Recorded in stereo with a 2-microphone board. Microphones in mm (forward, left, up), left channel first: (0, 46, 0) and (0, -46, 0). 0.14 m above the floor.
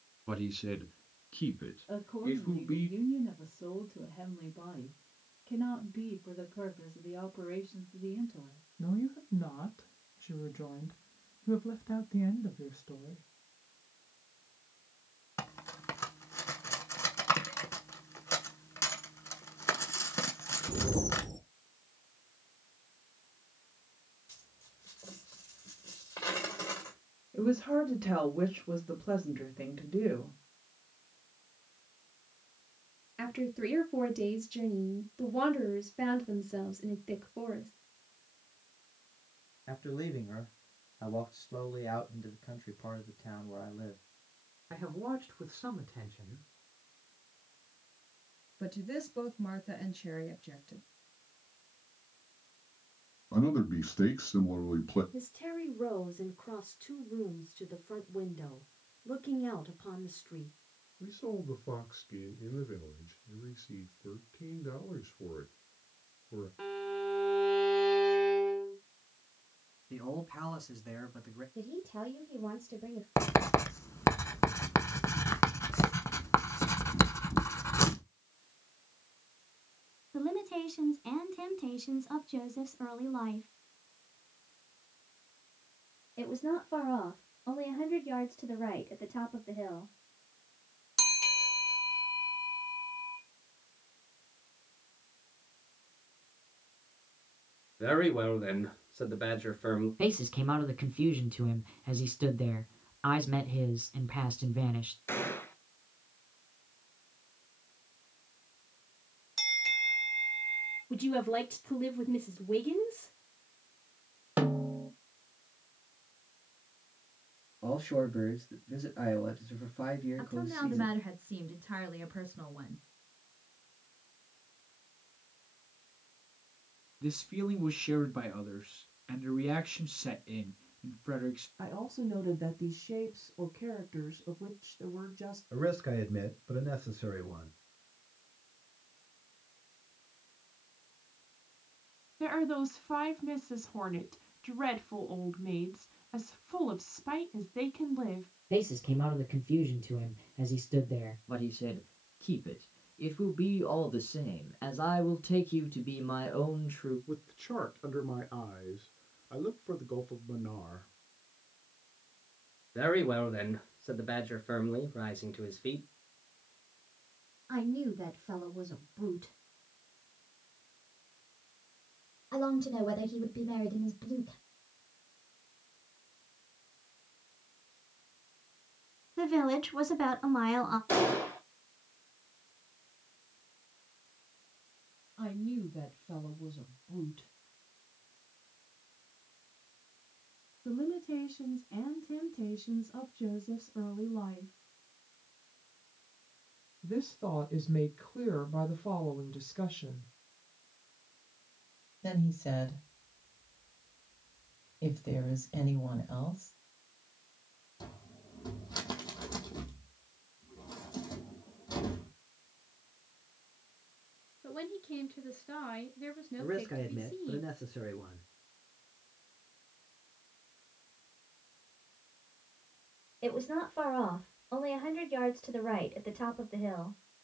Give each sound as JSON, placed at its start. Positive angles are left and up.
{"t": 0.3, "sound": "a man speaking", "side_deg": -10, "distance_m": 1.0}
{"t": 1.9, "sound": "a woman speaking", "side_deg": 10, "distance_m": 2.5}
{"t": 8.8, "sound": "a woman speaking", "side_deg": 40, "distance_m": 1.6}
{"t": 15.4, "sound": "cutlery clinking", "side_deg": 35, "distance_m": 0.8}
{"t": 20.7, "sound": "a whoosh", "side_deg": -45, "distance_m": 0.8}
{"t": 24.3, "sound": "a dropped coin", "side_deg": 35, "distance_m": 3.5}
{"t": 27.3, "sound": "a woman speaking", "side_deg": -15, "distance_m": 2.5}
{"t": 33.2, "sound": "a woman speaking", "side_deg": 0, "distance_m": 3.0}
{"t": 39.7, "sound": "a man speaking", "side_deg": 45, "distance_m": 2.5}
{"t": 44.7, "sound": "a man speaking", "side_deg": -30, "distance_m": 1.4}
{"t": 48.6, "sound": "a woman speaking", "side_deg": 0, "distance_m": 3.0}
{"t": 53.3, "sound": "a man speaking", "side_deg": 30, "distance_m": 1.8}
{"t": 55.1, "sound": "a woman speaking", "side_deg": 20, "distance_m": 2.0}
{"t": 61.0, "sound": "a man speaking", "side_deg": 40, "distance_m": 2.5}
{"t": 66.6, "sound": "a violin", "side_deg": 0, "distance_m": 1.5}
{"t": 69.9, "sound": "a man speaking", "side_deg": 0, "distance_m": 1.8}
{"t": 71.5, "sound": "a woman speaking", "side_deg": -25, "distance_m": 2.5}
{"t": 73.2, "sound": "writing", "side_deg": 35, "distance_m": 0.8}
{"t": 80.1, "sound": "a woman speaking", "side_deg": 0, "distance_m": 1.1}
{"t": 86.2, "sound": "a woman speaking", "side_deg": 30, "distance_m": 2.5}
{"t": 91.0, "sound": "a bell", "side_deg": 5, "distance_m": 1.8}
{"t": 97.8, "sound": "a man speaking", "side_deg": 10, "distance_m": 2.5}
{"t": 100.0, "sound": "a man speaking", "side_deg": -15, "distance_m": 1.4}
{"t": 105.1, "sound": "a gunshot", "side_deg": 30, "distance_m": 0.5}
{"t": 109.4, "sound": "a bell", "side_deg": 0, "distance_m": 1.6}
{"t": 110.9, "sound": "a woman speaking", "side_deg": 20, "distance_m": 2.5}
{"t": 114.4, "sound": "a snare drum", "side_deg": -20, "distance_m": 1.0}
{"t": 117.6, "sound": "a man speaking", "side_deg": 10, "distance_m": 2.0}
{"t": 120.2, "sound": "a woman speaking", "side_deg": -20, "distance_m": 1.5}
{"t": 127.0, "sound": "a man speaking", "side_deg": -5, "distance_m": 1.0}
{"t": 131.6, "sound": "a woman speaking", "side_deg": -35, "distance_m": 2.0}
{"t": 135.5, "sound": "a man speaking", "side_deg": -30, "distance_m": 1.7}
{"t": 142.2, "sound": "a woman speaking", "side_deg": 0, "distance_m": 1.4}
{"t": 148.5, "sound": "a man speaking", "side_deg": -30, "distance_m": 3.0}
{"t": 151.3, "sound": "a man speaking", "side_deg": 25, "distance_m": 1.2}
{"t": 157.1, "sound": "a man speaking", "side_deg": 0, "distance_m": 1.6}
{"t": 162.8, "sound": "a man speaking", "side_deg": 20, "distance_m": 2.0}
{"t": 167.5, "sound": "a woman speaking", "side_deg": -30, "distance_m": 1.4}
{"t": 172.3, "sound": "a woman speaking", "side_deg": 45, "distance_m": 2.0}
{"t": 179.2, "sound": "a woman speaking", "side_deg": 0, "distance_m": 1.6}
{"t": 180.9, "sound": "a gunshot", "side_deg": 25, "distance_m": 3.0}
{"t": 185.2, "sound": "a woman speaking", "side_deg": 15, "distance_m": 3.0}
{"t": 190.7, "sound": "a woman speaking", "side_deg": 30, "distance_m": 1.9}
{"t": 196.8, "sound": "a woman speaking", "side_deg": 20, "distance_m": 2.5}
{"t": 202.0, "sound": "a woman speaking", "side_deg": 30, "distance_m": 3.5}
{"t": 207.8, "sound": "a cupboard door", "side_deg": 50, "distance_m": 1.8}
{"t": 214.4, "sound": "a woman speaking", "side_deg": 20, "distance_m": 2.0}
{"t": 216.4, "sound": "a man speaking", "side_deg": -5, "distance_m": 1.4}
{"t": 223.2, "sound": "a woman speaking", "side_deg": 15, "distance_m": 3.5}